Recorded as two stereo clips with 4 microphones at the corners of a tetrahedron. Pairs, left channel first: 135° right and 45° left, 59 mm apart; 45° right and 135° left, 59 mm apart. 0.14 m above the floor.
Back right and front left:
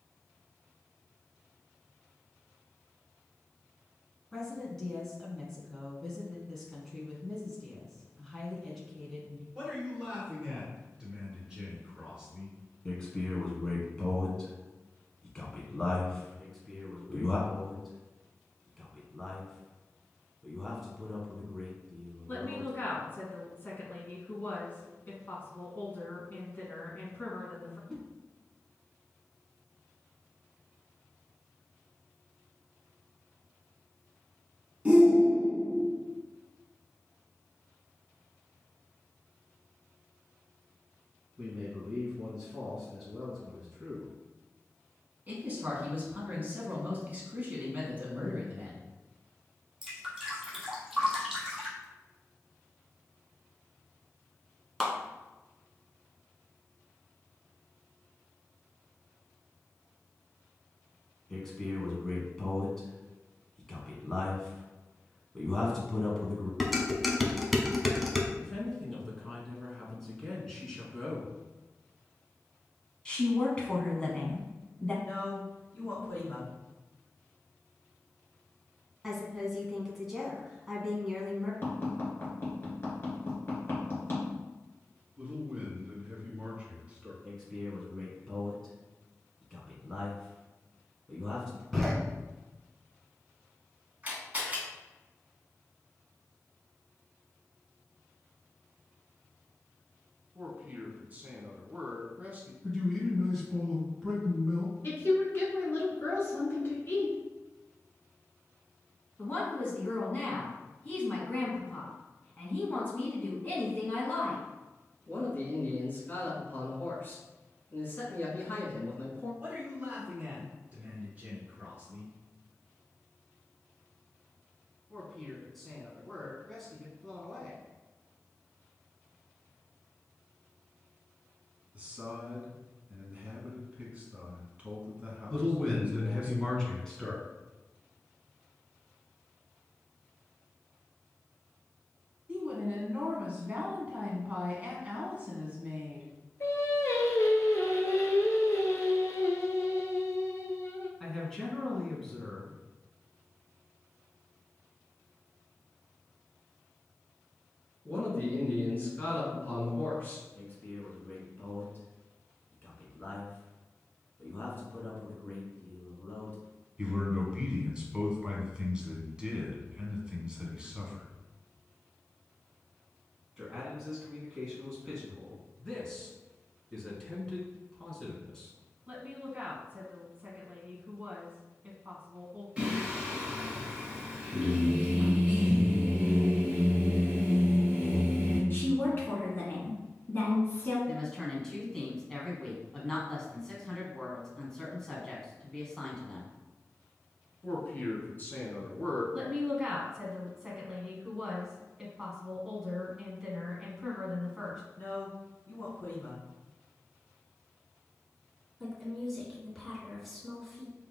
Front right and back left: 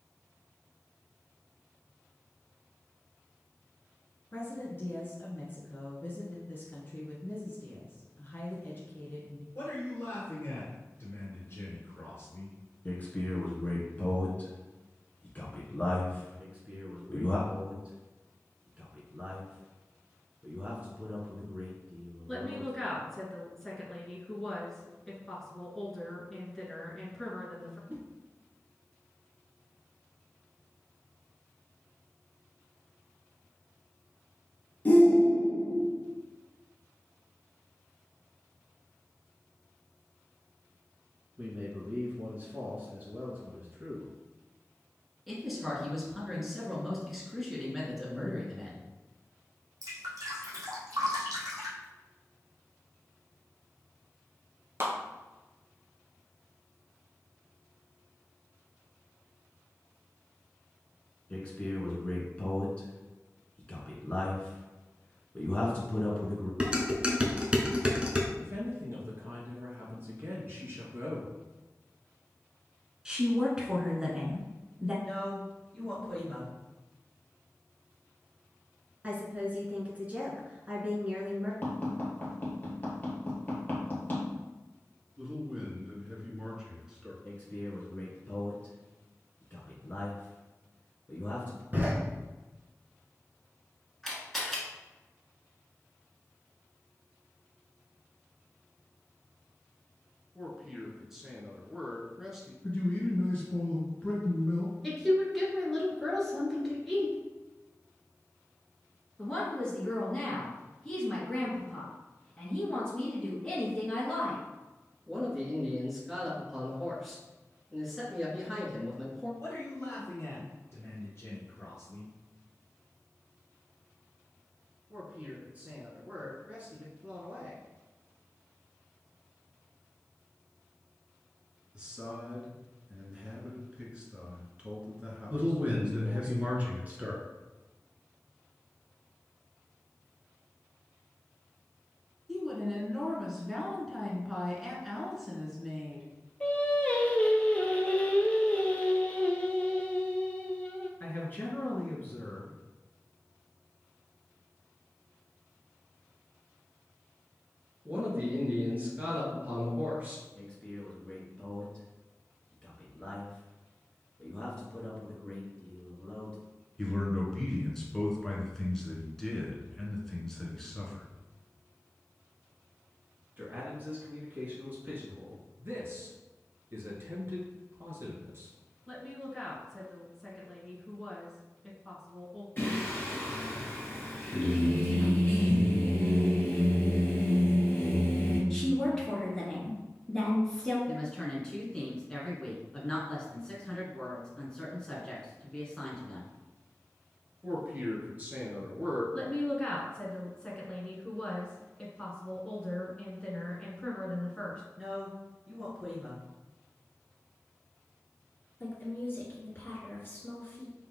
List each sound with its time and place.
4.3 s a woman speaking: 55° right, 1.2 m
9.6 s a man speaking: 30° right, 1.8 m
12.8 s a man speaking: 70° right, 1.2 m
16.4 s a man speaking: 140° left, 1.1 m
22.3 s a woman speaking: 125° right, 1.5 m
27.9 s a whoosh: 150° left, 1.2 m
34.9 s a shout: 5° right, 1.5 m
41.4 s a man speaking: 125° left, 1.4 m
45.3 s a man speaking: 50° left, 1.6 m
49.8 s dripping: 130° left, 1.7 m
54.8 s a clap: 140° left, 1.2 m
61.3 s a man speaking: 70° right, 1.3 m
66.6 s dishes clattering: 135° left, 0.7 m
68.4 s a woman speaking: 145° left, 1.7 m
73.0 s a woman speaking: 165° right, 1.1 m
75.0 s a man speaking: 115° right, 2 m
79.0 s a woman speaking: 125° left, 1.3 m
81.6 s tapping: 95° right, 1.7 m
85.2 s a man speaking: 70° left, 1.6 m
87.2 s a man speaking: 60° right, 1.2 m
91.7 s a door slam: 145° left, 1.1 m
94.0 s a camera shutter: 40° left, 1.7 m
100.3 s a man speaking: 60° left, 1.2 m
102.6 s a man speaking: 65° right, 1.3 m
104.8 s a woman speaking: 125° right, 2.0 m
109.2 s a woman speaking: 110° right, 1.5 m
115.1 s a man speaking: 135° right, 1.7 m
119.4 s a man speaking: 10° right, 1.6 m
124.9 s a man speaking: 145° left, 1.2 m
131.7 s a man speaking: 80° left, 1.4 m
135.3 s a man speaking: 155° left, 1.3 m
142.3 s a woman speaking: 50° left, 1.1 m
146.4 s singing: 110° right, 0.7 m
151.0 s a man speaking: 60° right, 1.4 m
157.8 s a man speaking: 175° right, 1.8 m
160.3 s a man speaking: 105° right, 1.6 m
166.8 s a man speaking: 20° left, 1.0 m
173.4 s a man speaking: 130° left, 1.6 m
175.6 s a man speaking: 150° left, 1.5 m
178.9 s a woman speaking: 45° left, 1.2 m
182.6 s singing: 15° right, 2 m
188.5 s a woman speaking: 120° right, 1.8 m
190.9 s a woman speaking: 80° right, 1.2 m
197.4 s a man speaking: 175° right, 1.4 m
199.1 s a woman speaking: 20° right, 1.1 m
204.8 s a man speaking: 145° right, 1.4 m
208.6 s a woman speaking: 45° right, 2.0 m